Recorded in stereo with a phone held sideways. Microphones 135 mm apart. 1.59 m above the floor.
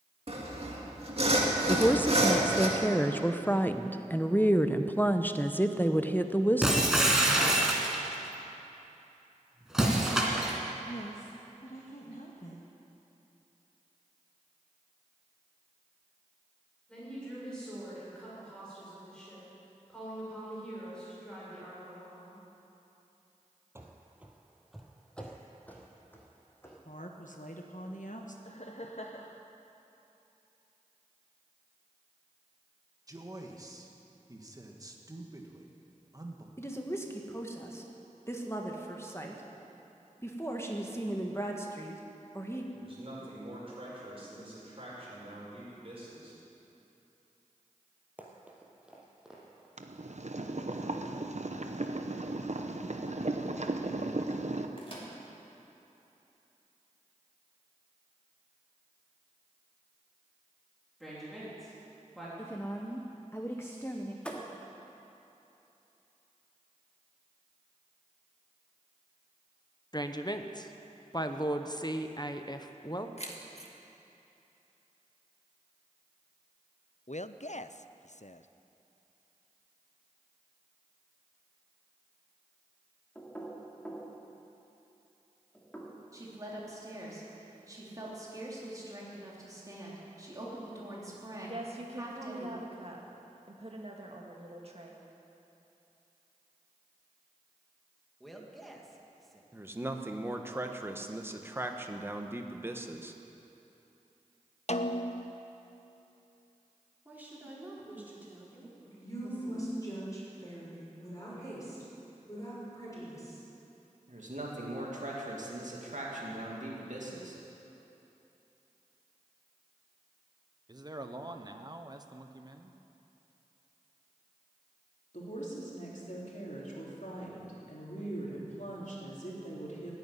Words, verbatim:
The horses next their carriage were frightened, and reared and plunged as if they would hit the whistle. Then he drew his sword and cut the hawsers of the ship, calling upon the heroes to drive the army along. Hard was laid upon the outside. Joyce, he said stupidly, unbelievable. It is a risky process, this love at first sight. Before she had seen him in Brad Street, or he... There's nothing more treacherous than this attraction down deep abysses. Strange events. But if an army, I would exterminate. Strange Events by Lord C A F Welch. Well, guess, he said. She fled upstairs. She felt scarcely strength enough to stand. She opened the door and sprang. Yes, you can pull it out of the cup and put another on the little tray. Well, guess, he said. There's nothing more treacherous than this attraction down deep abysses. Why should I not wish to tell you? Youth must judge fairly, without haste, without prejudice. There's nothing more treacherous than this attraction down deep abysses. Is there a law now? Asked the monkey man. The horses next their carriage were frightened and reared and plunged as if they would hit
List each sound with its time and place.
0.3 s sawing: 50° right (ahead or behind), 2.0 m
1.7 s a woman speaking: 15° left (ahead or behind), 0.7 m
6.6 s breaking glass: 5° right (ahead or behind), 2.5 m
10.8 s a woman speaking: 55° left (ahead or behind), 1.5 m
16.9 s a woman speaking: 5° left (ahead or behind), 7 m
23.8 s running footsteps: 20° right (ahead or behind), 1.7 m; by 26.8 s 20° left (ahead or behind), 3.5 m
26.9 s a woman speaking: 75° left (ahead or behind), 1.2 m
28.4 s laughter: 55° left (ahead or behind), 0.8 m
33.1 s a man speaking: 25° right (ahead or behind), 1.6 m
36.6 s a woman speaking: 20° left (ahead or behind), 1.8 m
42.7 s a man speaking: 45° right (ahead or behind), 5.5 m
48.2 s running footsteps: 10° right (ahead or behind), 2 m; by 49.7 s 5° right (ahead or behind), 4 m
49.8 s boiling: 60° right (ahead or behind), 0.9 m
54.8 s a microwave: 40° left (ahead or behind), 2.5 m
61.0 s a woman speaking: centre (ahead or behind), 3.5 m
62.4 s a woman speaking: 20° left (ahead or behind), 0.8 m
64.2 s a thud: 10° left (ahead or behind), 1.7 m
69.9 s a woman speaking: 30° left (ahead or behind), 0.8 m
73.2 s keys jangling: 55° left (ahead or behind), 1.6 m
77.1 s a man speaking: 60° left (ahead or behind), 0.5 m
83.2 s knocking: 10° left (ahead or behind), 2.5 m
86.1 s a woman speaking: 25° right (ahead or behind), 3.5 m
91.5 s a woman speaking: 50° right (ahead or behind), 2 m
98.2 s a man speaking: centre (ahead or behind), 2 m
99.5 s a man speaking: 15° right (ahead or behind), 1.1 m
104.7 s a snare drum: 55° left (ahead or behind), 0.6 m
107.0 s a woman speaking: 15° right (ahead or behind), 4 m
108.8 s a woman speaking: 25° left (ahead or behind), 6.5 m
114.1 s a man speaking: 65° right (ahead or behind), 2.5 m
120.7 s a man speaking: 30° right (ahead or behind), 0.9 m
125.1 s a woman speaking: 70° left (ahead or behind), 3 m